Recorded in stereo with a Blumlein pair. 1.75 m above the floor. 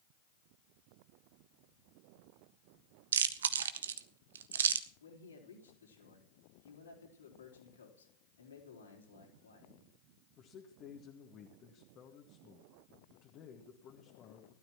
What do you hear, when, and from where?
3.1 s chewing: 65° right, 0.8 m
5.0 s a man speaking: 70° left, 3.5 m
10.4 s a man speaking: 30° left, 1.8 m